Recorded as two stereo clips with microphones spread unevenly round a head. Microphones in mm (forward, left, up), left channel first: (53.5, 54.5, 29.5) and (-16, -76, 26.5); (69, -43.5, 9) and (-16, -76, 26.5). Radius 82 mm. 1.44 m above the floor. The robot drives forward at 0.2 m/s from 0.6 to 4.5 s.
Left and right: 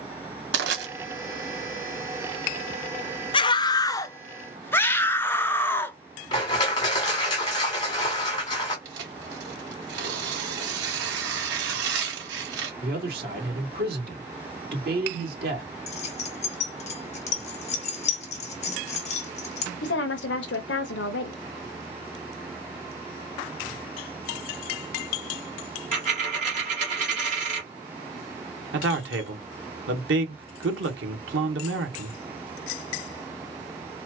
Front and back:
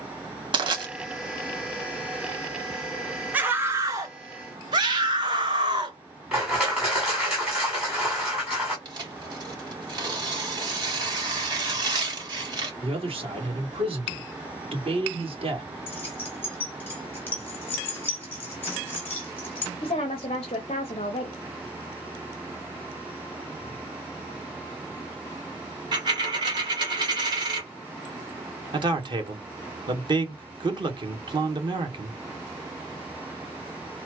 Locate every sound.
0.5 s crushing: 130° right, 1.7 m
3.3 s a scream: 120° left, 0.5 m; by 6.0 s 140° left, 0.7 m
6.3 s crushing: 125° left, 1.7 m
8.8 s tearing paper: 120° right, 2.5 m
12.8 s a man speaking: 140° right, 2 m
15.9 s keys jangling: 105° left, 1.0 m
19.8 s a woman speaking: 70° left, 0.6 m
25.9 s a dropped coin: 160° right, 1.7 m
28.7 s a man speaking: 125° right, 1.3 m